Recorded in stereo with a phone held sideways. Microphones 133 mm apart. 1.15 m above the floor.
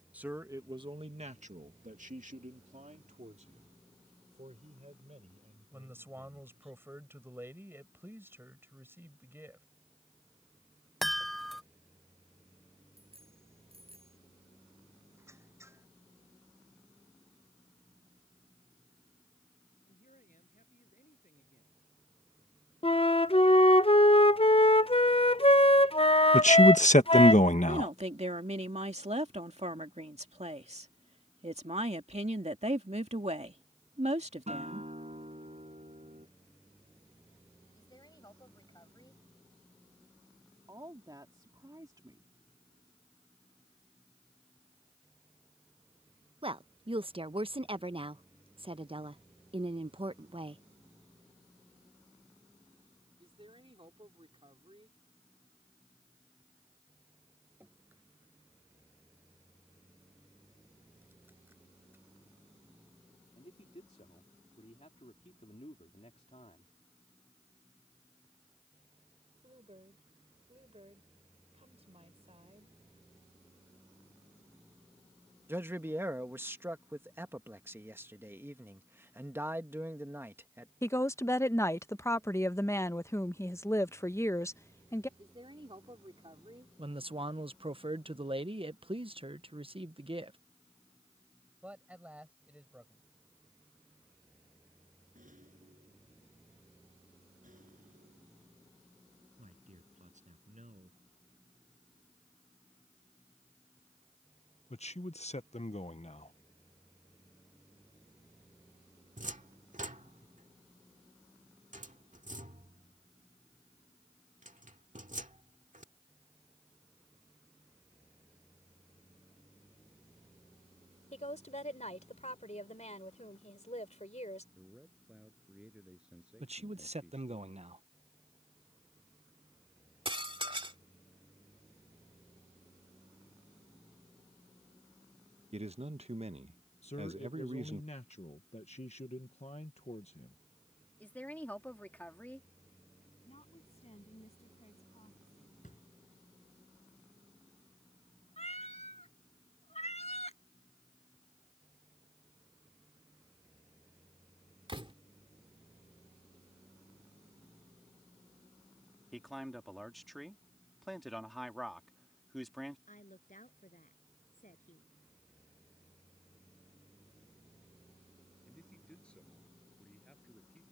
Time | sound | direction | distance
0.1 | a man speaking | 10° right (ahead or behind) | ?
5.7 | a man speaking | 15° right (ahead or behind) | ?
11.0 | a chime | centre (ahead or behind) | ?
13.0 | a bicycle bell | 45° right (ahead or behind) | ?
15.2 | a squeak | 20° right (ahead or behind) | ?
19.9 | a man speaking | 80° left | ?
22.8 | a flute | 45° left (ahead or behind) | ?
26.3 | a man speaking | 65° left (ahead or behind) | ?
27.7 | a woman speaking | 55° right (ahead or behind) | ?
34.5 | a guitar | 60° right (ahead or behind) | ?
37.8 | a woman speaking | 30° left (ahead or behind) | ?
40.7 | a woman speaking | 30° right (ahead or behind) | ?
46.4 | a woman speaking | 45° right (ahead or behind) | ?
53.2 | a woman speaking | 45° right (ahead or behind) | ?
57.6 | dripping | 15° right (ahead or behind) | ?
63.4 | a man speaking | 60° left (ahead or behind) | ?
69.4 | a woman speaking | 50° right (ahead or behind) | ?
75.5 | a man speaking | 15° right (ahead or behind) | ?
80.8 | a woman speaking | 20° left (ahead or behind) | ?
85.2 | a woman speaking | 40° right (ahead or behind) | ?
86.8 | a man speaking | 45° right (ahead or behind) | ?
91.6 | a man speaking | 10° right (ahead or behind) | ?
95.2 | a rattle | 90° right | ?
99.4 | a man speaking | 65° right (ahead or behind) | ?
104.7 | a man speaking | 55° left (ahead or behind) | ?
109.2 | a cupboard door | 75° right (ahead or behind) | ?
121.1 | a woman speaking | 60° left (ahead or behind) | ?
124.5 | a man speaking | 5° right (ahead or behind) | ?
126.4 | a man speaking | 55° right (ahead or behind) | ?
130.1 | dishes clattering | 40° right (ahead or behind) | ?
135.5 | a man speaking | 55° right (ahead or behind) | ?
136.8 | a man speaking | 55° left (ahead or behind) | ?
141.0 | a woman speaking | 15° left (ahead or behind) | ?
143.3 | a woman speaking | 55° left (ahead or behind) | ?
145.6 | a drawer | 85° left | ?
148.4 | a cat meowing | 60° left (ahead or behind) | ?
154.7 | a door slam | 45° right (ahead or behind) | ?
159.1 | a man speaking | centre (ahead or behind) | ?
162.9 | a woman speaking | 75° left (ahead or behind) | ?
168.4 | a man speaking | 10° left (ahead or behind) | ?